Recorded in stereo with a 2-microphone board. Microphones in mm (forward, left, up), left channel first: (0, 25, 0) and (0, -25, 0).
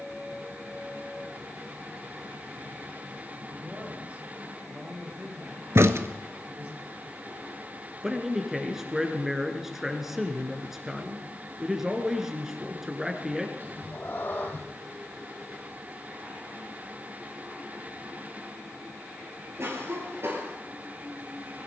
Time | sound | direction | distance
3.6 | a man speaking | 30° right (ahead or behind) | 4 m
5.8 | a crack | 60° right (ahead or behind) | 0.9 m
8.0 | a man speaking | 5° right (ahead or behind) | 2 m
13.6 | a cat meowing | 40° left (ahead or behind) | 1.7 m
19.6 | a cough | 55° right (ahead or behind) | 4 m